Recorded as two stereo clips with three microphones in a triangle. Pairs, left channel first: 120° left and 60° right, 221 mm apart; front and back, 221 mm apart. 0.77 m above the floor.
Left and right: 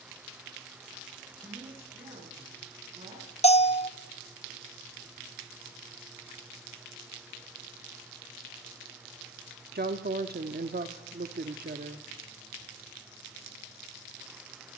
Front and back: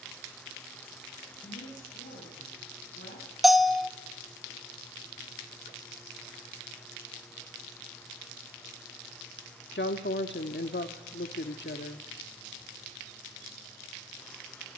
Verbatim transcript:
John Thornton and Buck looked at each other.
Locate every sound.
1.4 s a woman speaking: straight ahead, 8 m
3.4 s a bell: 90° left, 0.6 m
9.8 s a woman speaking: 25° right, 1.4 m